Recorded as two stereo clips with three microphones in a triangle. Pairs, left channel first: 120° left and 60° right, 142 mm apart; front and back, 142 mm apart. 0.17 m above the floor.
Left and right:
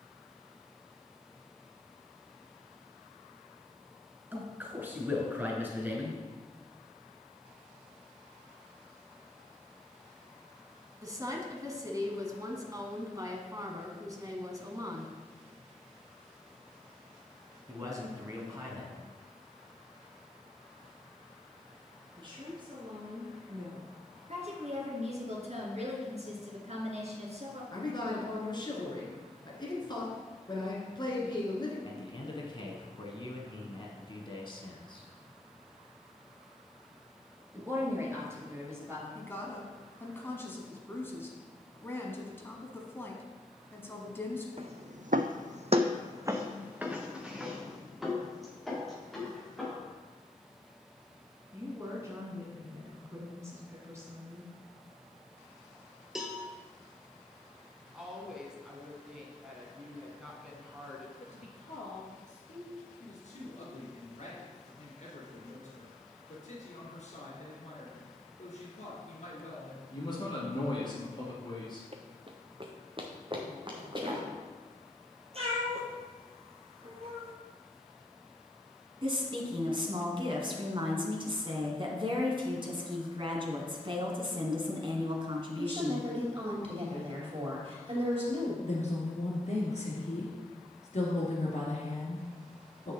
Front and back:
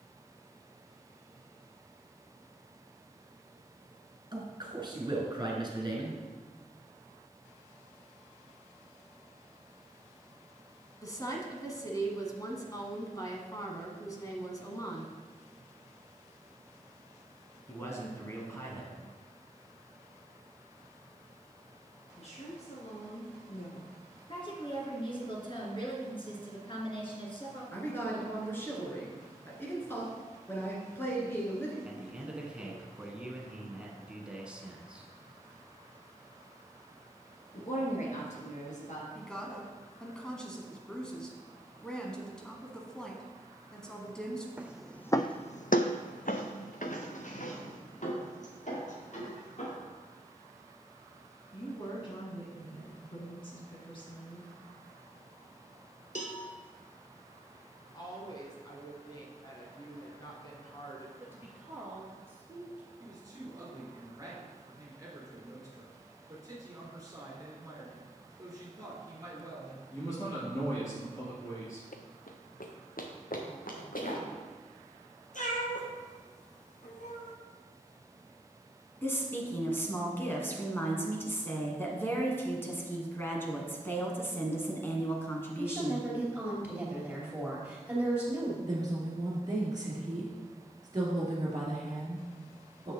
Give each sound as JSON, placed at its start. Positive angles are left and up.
{"t": 4.3, "sound": "a man speaking", "azimuth_deg": -130, "distance_m": 2.0}
{"t": 11.0, "sound": "a woman speaking", "azimuth_deg": -30, "distance_m": 1.2}
{"t": 17.7, "sound": "a man speaking", "azimuth_deg": -40, "distance_m": 1.7}
{"t": 22.2, "sound": "a woman speaking", "azimuth_deg": -15, "distance_m": 1.7}
{"t": 24.3, "sound": "a woman speaking", "azimuth_deg": -45, "distance_m": 2.0}
{"t": 27.7, "sound": "a man speaking", "azimuth_deg": 70, "distance_m": 2.0}
{"t": 31.8, "sound": "a man speaking", "azimuth_deg": 100, "distance_m": 1.2}
{"t": 37.5, "sound": "a woman speaking", "azimuth_deg": 10, "distance_m": 2.5}
{"t": 39.1, "sound": "a woman speaking", "azimuth_deg": 75, "distance_m": 1.1}
{"t": 44.6, "sound": "footsteps", "azimuth_deg": -100, "distance_m": 0.8}
{"t": 51.5, "sound": "a woman speaking", "azimuth_deg": -5, "distance_m": 1.6}
{"t": 56.1, "sound": "a cowbell", "azimuth_deg": 25, "distance_m": 1.0}
{"t": 57.9, "sound": "a woman speaking", "azimuth_deg": 20, "distance_m": 1.6}
{"t": 61.2, "sound": "a woman speaking", "azimuth_deg": 105, "distance_m": 2.5}
{"t": 63.0, "sound": "a man speaking", "azimuth_deg": 120, "distance_m": 2.5}
{"t": 69.9, "sound": "a man speaking", "azimuth_deg": 65, "distance_m": 3.5}
{"t": 71.9, "sound": "running footsteps", "azimuth_deg": -10, "distance_m": 0.7}
{"t": 75.3, "sound": "a cat meowing", "azimuth_deg": -20, "distance_m": 2.0}
{"t": 79.0, "sound": "a woman speaking", "azimuth_deg": -65, "distance_m": 1.5}
{"t": 85.6, "sound": "a woman speaking", "azimuth_deg": -100, "distance_m": 3.0}
{"t": 88.6, "sound": "a woman speaking", "azimuth_deg": 125, "distance_m": 2.0}